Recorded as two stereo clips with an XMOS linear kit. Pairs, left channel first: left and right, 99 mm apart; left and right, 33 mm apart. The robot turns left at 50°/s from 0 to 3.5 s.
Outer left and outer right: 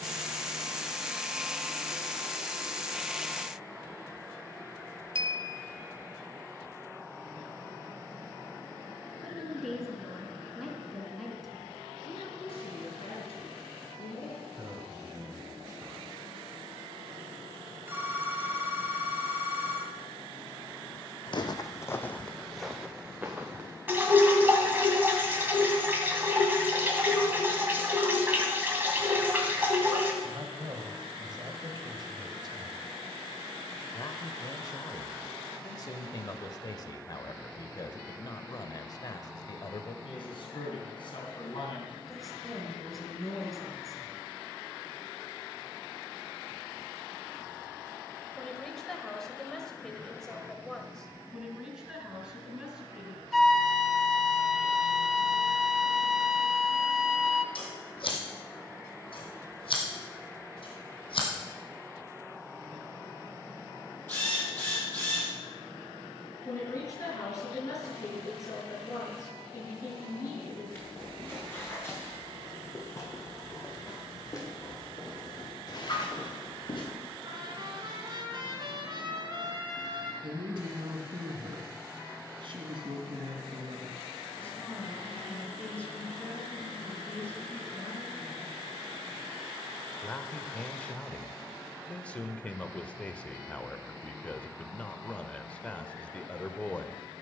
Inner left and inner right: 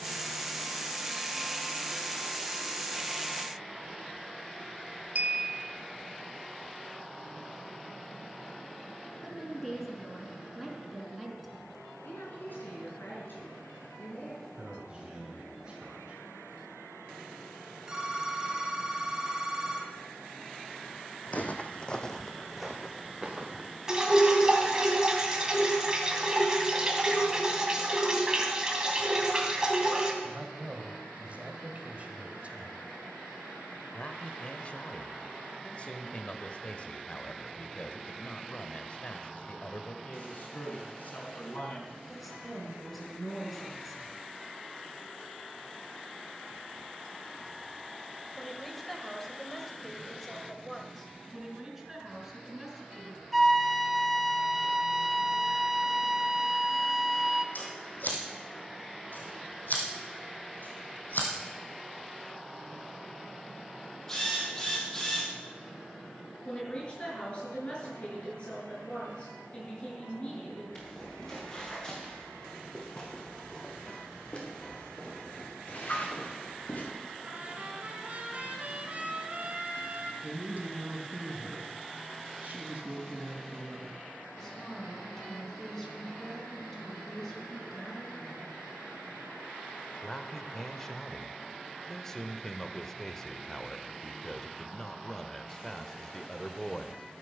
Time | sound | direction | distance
5.2 | a clink | 65° right (ahead or behind) | 1.2 m
9.2 | a woman speaking | centre (ahead or behind) | 3.5 m
12.0 | a woman speaking | 75° left (ahead or behind) | 5 m
14.6 | a man speaking | 20° right (ahead or behind) | 2.5 m
17.9 | a phone ringing | 20° right (ahead or behind) | 1.6 m
21.3 | footsteps | 55° left (ahead or behind) | 1.2 m
23.9 | dripping | 20° right (ahead or behind) | 2.5 m
30.2 | a man speaking | 45° right (ahead or behind) | 1.8 m
33.9 | a man speaking | 40° left (ahead or behind) | 1.2 m
40.0 | a man speaking | 55° left (ahead or behind) | 3.5 m
42.1 | a woman speaking | centre (ahead or behind) | 4 m
48.4 | a woman speaking | 5° left (ahead or behind) | 1.9 m
51.3 | a woman speaking | 5° right (ahead or behind) | 4 m
53.3 | a flute | centre (ahead or behind) | 1.3 m
57.5 | scissors | 65° left (ahead or behind) | 3.5 m
64.1 | a drill | 20° left (ahead or behind) | 6.5 m
66.5 | a woman speaking | 35° left (ahead or behind) | 6 m
70.8 | footsteps | 20° left (ahead or behind) | 5.5 m
77.2 | a trumpet | 45° right (ahead or behind) | 2 m
80.2 | a woman speaking | 55° right (ahead or behind) | 3 m
84.4 | a woman speaking | 15° left (ahead or behind) | 4 m
90.0 | a man speaking | 15° left (ahead or behind) | 0.8 m